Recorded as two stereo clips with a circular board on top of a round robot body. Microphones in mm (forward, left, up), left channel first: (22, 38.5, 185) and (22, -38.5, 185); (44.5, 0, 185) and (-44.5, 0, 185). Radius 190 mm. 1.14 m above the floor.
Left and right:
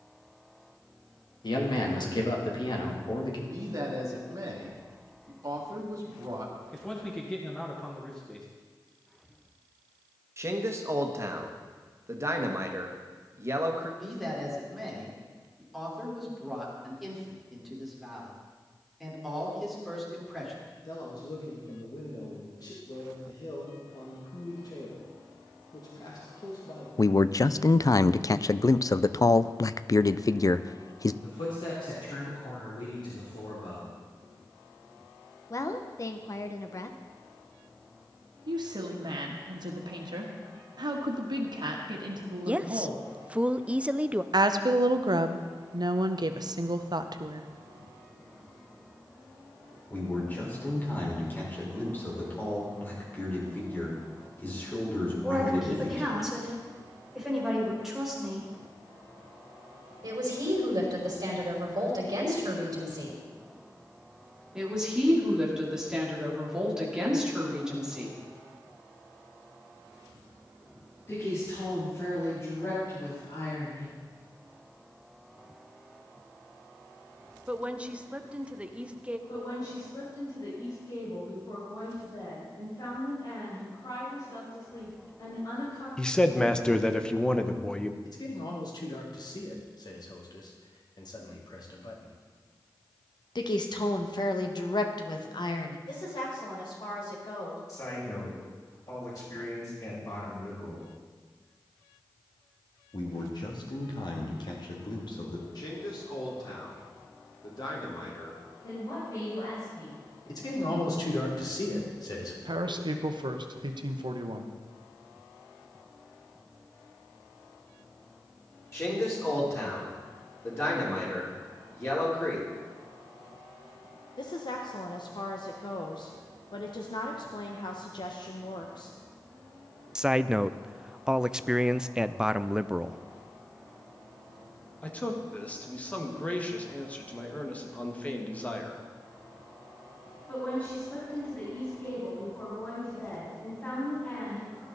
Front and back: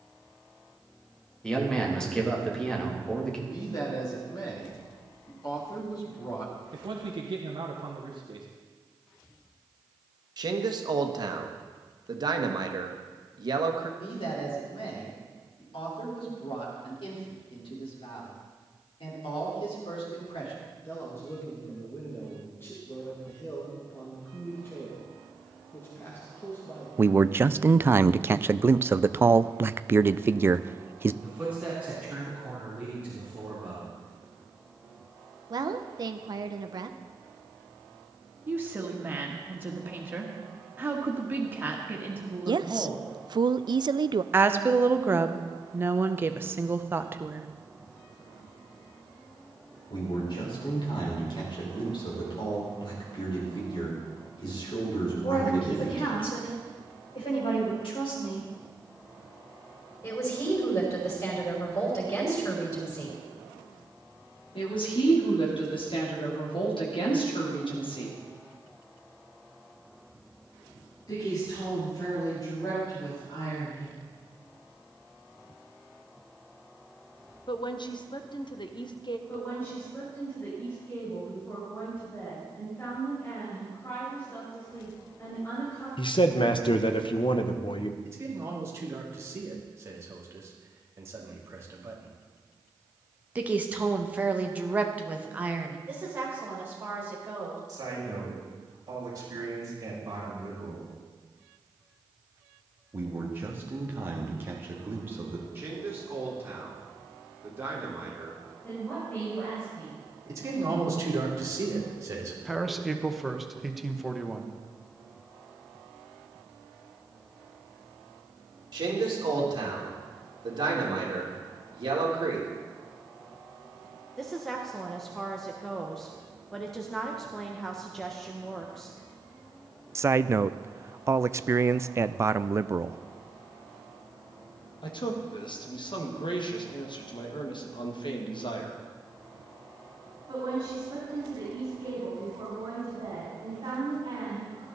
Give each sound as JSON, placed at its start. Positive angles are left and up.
{"t": 1.4, "sound": "a man speaking", "azimuth_deg": 80, "distance_m": 3.0}
{"t": 3.5, "sound": "a man speaking", "azimuth_deg": -45, "distance_m": 2.5}
{"t": 6.7, "sound": "a man speaking", "azimuth_deg": 170, "distance_m": 1.6}
{"t": 10.4, "sound": "a man speaking", "azimuth_deg": -145, "distance_m": 1.4}
{"t": 14.0, "sound": "a man speaking", "azimuth_deg": 0, "distance_m": 4.5}
{"t": 20.9, "sound": "a man speaking", "azimuth_deg": 60, "distance_m": 2.5}
{"t": 27.0, "sound": "a man speaking", "azimuth_deg": 120, "distance_m": 0.6}
{"t": 31.2, "sound": "a man speaking", "azimuth_deg": 110, "distance_m": 3.0}
{"t": 35.5, "sound": "a woman speaking", "azimuth_deg": 140, "distance_m": 0.7}
{"t": 38.5, "sound": "a woman speaking", "azimuth_deg": -110, "distance_m": 1.7}
{"t": 42.5, "sound": "a woman speaking", "azimuth_deg": -160, "distance_m": 0.6}
{"t": 44.3, "sound": "a woman speaking", "azimuth_deg": -115, "distance_m": 0.8}
{"t": 49.9, "sound": "a man speaking", "azimuth_deg": 25, "distance_m": 5.0}
{"t": 55.2, "sound": "a woman speaking", "azimuth_deg": -5, "distance_m": 4.5}
{"t": 60.0, "sound": "a woman speaking", "azimuth_deg": -55, "distance_m": 5.0}
{"t": 64.5, "sound": "a woman speaking", "azimuth_deg": -5, "distance_m": 3.5}
{"t": 71.1, "sound": "a woman speaking", "azimuth_deg": 40, "distance_m": 8.0}
{"t": 77.5, "sound": "a woman speaking", "azimuth_deg": -15, "distance_m": 1.2}
{"t": 79.3, "sound": "a woman speaking", "azimuth_deg": 65, "distance_m": 5.5}
{"t": 86.0, "sound": "a man speaking", "azimuth_deg": 10, "distance_m": 1.1}
{"t": 88.0, "sound": "a man speaking", "azimuth_deg": 120, "distance_m": 2.5}
{"t": 93.3, "sound": "a woman speaking", "azimuth_deg": 110, "distance_m": 1.7}
{"t": 95.9, "sound": "a woman speaking", "azimuth_deg": 115, "distance_m": 5.0}
{"t": 97.7, "sound": "a man speaking", "azimuth_deg": 130, "distance_m": 7.0}
{"t": 102.9, "sound": "a man speaking", "azimuth_deg": 115, "distance_m": 2.0}
{"t": 105.5, "sound": "a man speaking", "azimuth_deg": 115, "distance_m": 4.5}
{"t": 108.6, "sound": "a woman speaking", "azimuth_deg": 65, "distance_m": 7.5}
{"t": 110.3, "sound": "a man speaking", "azimuth_deg": 125, "distance_m": 3.0}
{"t": 112.5, "sound": "a man speaking", "azimuth_deg": -90, "distance_m": 1.2}
{"t": 118.7, "sound": "a man speaking", "azimuth_deg": 145, "distance_m": 4.0}
{"t": 124.2, "sound": "a woman speaking", "azimuth_deg": 85, "distance_m": 1.2}
{"t": 129.9, "sound": "a man speaking", "azimuth_deg": -160, "distance_m": 0.6}
{"t": 134.8, "sound": "a man speaking", "azimuth_deg": 20, "distance_m": 1.8}
{"t": 140.3, "sound": "a woman speaking", "azimuth_deg": 155, "distance_m": 5.5}